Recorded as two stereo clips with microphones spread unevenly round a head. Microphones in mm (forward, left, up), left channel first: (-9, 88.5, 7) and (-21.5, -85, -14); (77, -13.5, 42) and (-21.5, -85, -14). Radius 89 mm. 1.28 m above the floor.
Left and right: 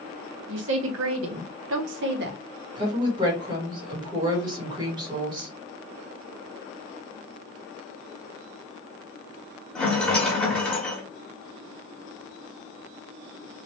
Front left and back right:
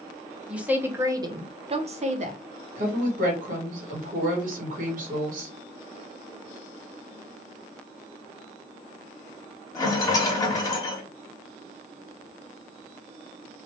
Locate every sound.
0.5 s a woman speaking: 65° right, 1.0 m; by 2.4 s 130° right, 0.9 m
2.8 s a woman speaking: 160° right, 1.9 m
9.8 s a rattle: 5° left, 1.2 m